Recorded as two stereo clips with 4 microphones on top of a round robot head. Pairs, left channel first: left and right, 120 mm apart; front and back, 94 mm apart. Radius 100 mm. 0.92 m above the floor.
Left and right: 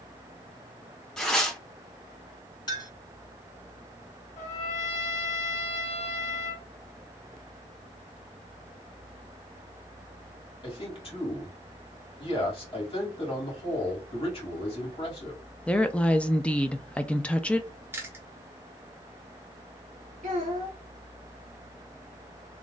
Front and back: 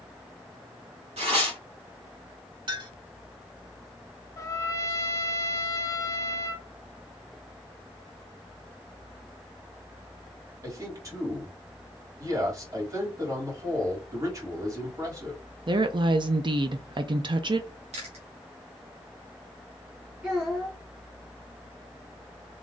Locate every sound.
1.2 s tearing paper: 175° left, 3 m
2.7 s a clink: 145° left, 2.5 m
4.4 s a trumpet: 55° left, 0.9 m
10.6 s a man speaking: 125° left, 2.5 m
15.7 s a woman speaking: 170° left, 0.6 m
17.9 s chewing: 160° right, 1.5 m
20.2 s a child speaking: 115° right, 1.2 m